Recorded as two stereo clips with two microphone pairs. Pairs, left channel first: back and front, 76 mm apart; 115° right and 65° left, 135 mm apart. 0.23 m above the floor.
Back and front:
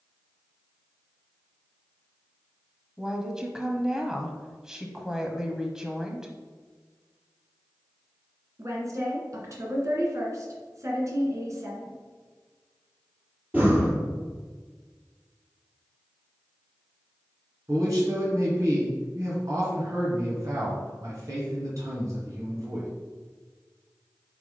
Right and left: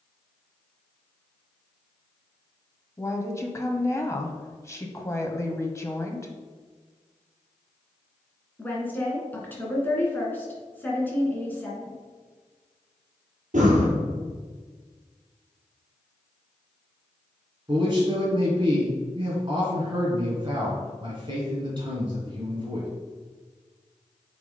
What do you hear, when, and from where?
3.0 s a woman speaking: 70° right, 1.1 m
8.6 s a woman speaking: 40° right, 2.5 m
13.5 s breathing: 60° left, 3 m
17.7 s a man speaking: 20° left, 2.5 m